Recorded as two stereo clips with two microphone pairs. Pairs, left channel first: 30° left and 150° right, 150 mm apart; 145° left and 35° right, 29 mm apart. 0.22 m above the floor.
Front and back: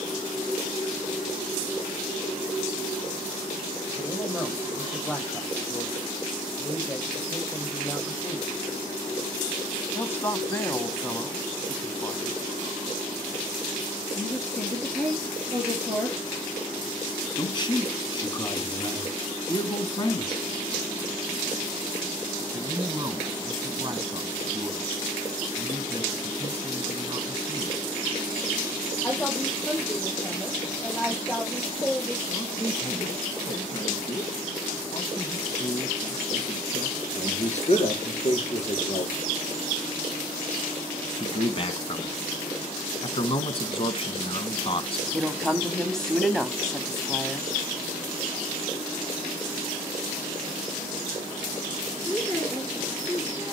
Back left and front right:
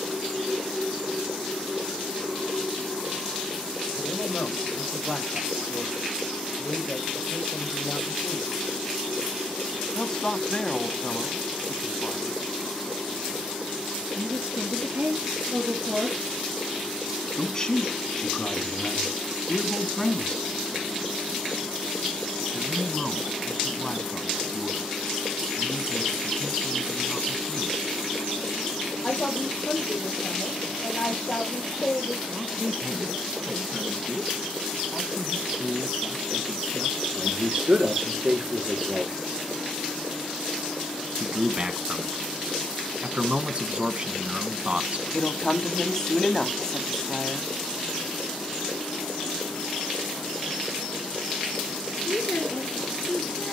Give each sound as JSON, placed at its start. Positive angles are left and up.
{"t": 4.0, "sound": "a man speaking", "azimuth_deg": 100, "distance_m": 6.5}
{"t": 9.9, "sound": "a man speaking", "azimuth_deg": 95, "distance_m": 1.3}
{"t": 14.2, "sound": "a woman speaking", "azimuth_deg": -50, "distance_m": 4.0}
{"t": 17.4, "sound": "a man speaking", "azimuth_deg": 80, "distance_m": 2.5}
{"t": 22.5, "sound": "a man speaking", "azimuth_deg": -170, "distance_m": 1.6}
{"t": 29.0, "sound": "a woman speaking", "azimuth_deg": 110, "distance_m": 8.0}
{"t": 32.3, "sound": "a man speaking", "azimuth_deg": -5, "distance_m": 1.9}
{"t": 37.2, "sound": "a man speaking", "azimuth_deg": -5, "distance_m": 4.5}
{"t": 41.2, "sound": "a man speaking", "azimuth_deg": -5, "distance_m": 1.6}
{"t": 45.1, "sound": "a woman speaking", "azimuth_deg": 115, "distance_m": 1.2}
{"t": 52.0, "sound": "a woman speaking", "azimuth_deg": 100, "distance_m": 2.5}